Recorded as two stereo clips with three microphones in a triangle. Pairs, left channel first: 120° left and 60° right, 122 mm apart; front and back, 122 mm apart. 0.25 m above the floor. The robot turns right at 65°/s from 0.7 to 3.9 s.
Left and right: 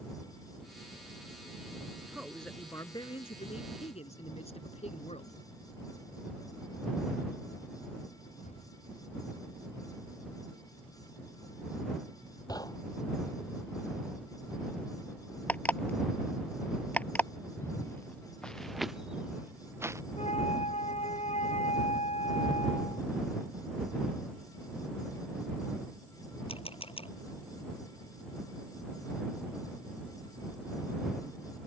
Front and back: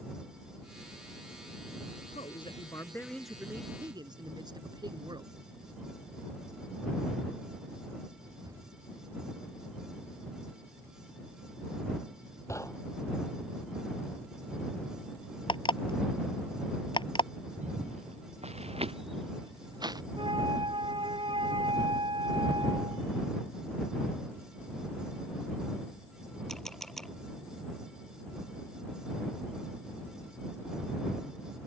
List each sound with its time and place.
2.0 s a man speaking: 10° left; by 5.3 s 135° left
8.4 s an explosion: 120° left
12.5 s knocking: 65° left
15.5 s an alarm clock: 45° left
17.6 s footsteps: 175° right; by 20.0 s 125° right
20.2 s a flute: 140° left
26.5 s a camera shutter: 85° left